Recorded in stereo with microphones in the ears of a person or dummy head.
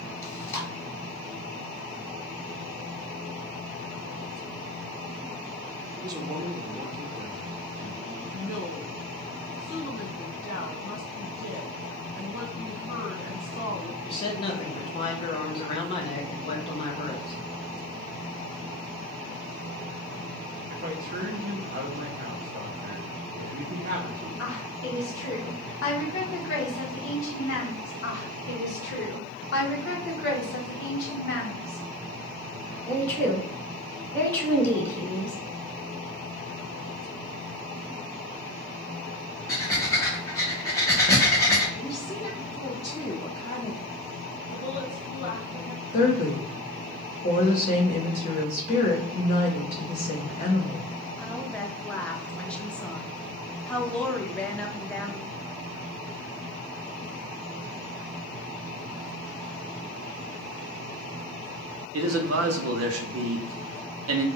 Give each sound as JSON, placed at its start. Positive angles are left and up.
{"t": 0.2, "sound": "chewing", "side_deg": 15, "distance_m": 0.9}
{"t": 6.0, "sound": "a man speaking", "side_deg": -25, "distance_m": 0.6}
{"t": 8.3, "sound": "a woman speaking", "side_deg": 75, "distance_m": 1.2}
{"t": 14.0, "sound": "a man speaking", "side_deg": 35, "distance_m": 0.6}
{"t": 20.7, "sound": "a man speaking", "side_deg": -45, "distance_m": 0.6}
{"t": 24.4, "sound": "a woman speaking", "side_deg": 75, "distance_m": 1.0}
{"t": 28.0, "sound": "a woman speaking", "side_deg": 65, "distance_m": 1.0}
{"t": 32.9, "sound": "a woman speaking", "side_deg": 10, "distance_m": 1.1}
{"t": 39.5, "sound": "breathing", "side_deg": 20, "distance_m": 0.6}
{"t": 41.8, "sound": "a woman speaking", "side_deg": 15, "distance_m": 0.6}
{"t": 44.5, "sound": "a woman speaking", "side_deg": 60, "distance_m": 0.7}
{"t": 45.9, "sound": "a woman speaking", "side_deg": 50, "distance_m": 0.7}
{"t": 51.2, "sound": "a woman speaking", "side_deg": 5, "distance_m": 0.6}
{"t": 61.9, "sound": "a man speaking", "side_deg": -75, "distance_m": 0.5}